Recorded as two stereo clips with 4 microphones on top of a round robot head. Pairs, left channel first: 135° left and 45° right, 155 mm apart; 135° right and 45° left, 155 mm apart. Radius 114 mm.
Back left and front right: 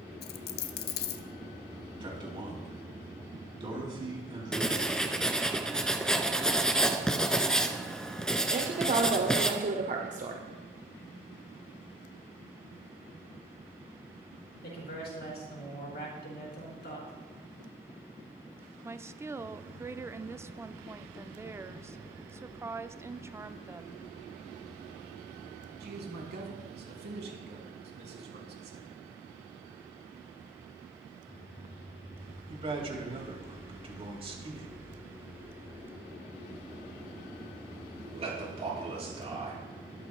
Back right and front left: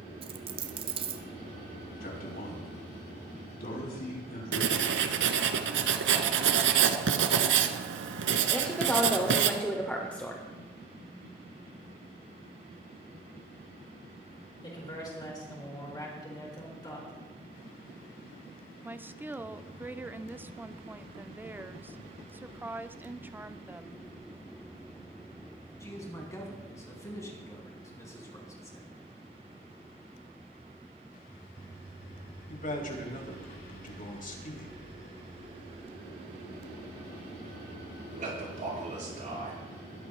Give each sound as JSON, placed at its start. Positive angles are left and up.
{"t": 0.2, "sound": "a dropped coin", "azimuth_deg": 105, "distance_m": 0.7}
{"t": 2.0, "sound": "a man speaking", "azimuth_deg": -105, "distance_m": 4.0}
{"t": 4.5, "sound": "writing", "azimuth_deg": 45, "distance_m": 0.9}
{"t": 8.5, "sound": "a woman speaking", "azimuth_deg": -55, "distance_m": 1.7}
{"t": 14.6, "sound": "a man speaking", "azimuth_deg": 160, "distance_m": 4.5}
{"t": 18.8, "sound": "a woman speaking", "azimuth_deg": -5, "distance_m": 0.8}
{"t": 25.8, "sound": "a man speaking", "azimuth_deg": -60, "distance_m": 4.0}
{"t": 32.5, "sound": "a man speaking", "azimuth_deg": -100, "distance_m": 3.5}
{"t": 38.0, "sound": "a man speaking", "azimuth_deg": 5, "distance_m": 7.5}